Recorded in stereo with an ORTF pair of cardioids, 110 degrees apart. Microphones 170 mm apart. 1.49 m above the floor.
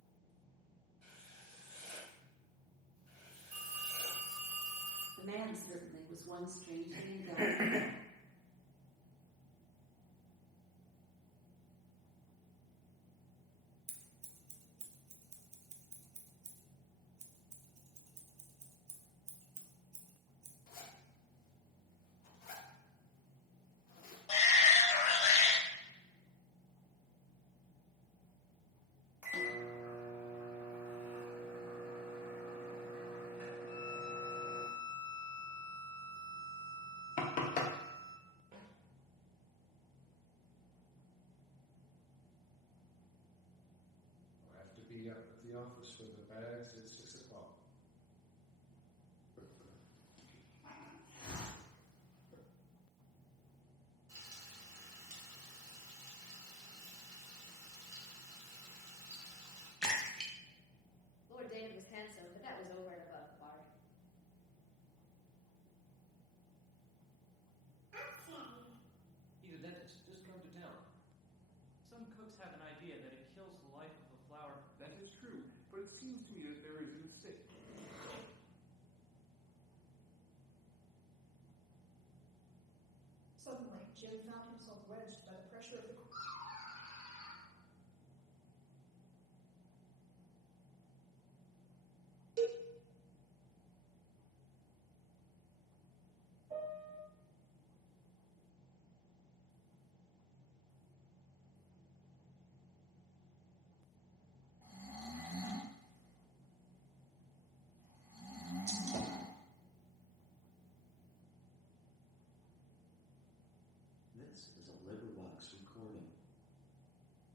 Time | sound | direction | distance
1.0 | writing | 10° left | 1.3 m
3.5 | a phone ringing | 65° right | 1.4 m
5.2 | a woman speaking | 65° right | 1.1 m
6.9 | throat clearing | 25° right | 0.7 m
13.9 | scissors | 40° right | 0.5 m
20.7 | a zipper | 60° left | 0.7 m
24.3 | a shout | 45° left | 0.5 m
29.2 | a microwave | 10° right | 0.8 m
33.7 | a violin | 40° left | 0.5 m
37.2 | knocking | 50° left | 0.6 m
38.5 | a snare drum | 55° right | 1.1 m
44.4 | a man speaking | 15° left | 1.5 m
49.4 | a hiss | 30° left | 1.0 m
54.1 | frying | 15° right | 0.9 m
59.8 | a splash | 5° left | 0.6 m
61.3 | a woman speaking | 50° left | 0.9 m
67.9 | a child speaking | 60° right | 1.4 m
69.4 | a man speaking | 40° right | 0.9 m
71.8 | a man speaking | 5° right | 0.8 m
74.7 | a man speaking | 10° right | 0.7 m
77.5 | a zipper | 25° left | 1.5 m
83.4 | a woman speaking | 45° right | 1.1 m
86.1 | laughter | 50° left | 1.2 m
92.4 | a cowbell | 60° right | 0.7 m
96.5 | a piano | 40° right | 0.8 m
104.6 | snoring | 10° right | 1.2 m
108.7 | a gunshot | 45° right | 0.6 m
114.1 | a man speaking | 15° left | 1.0 m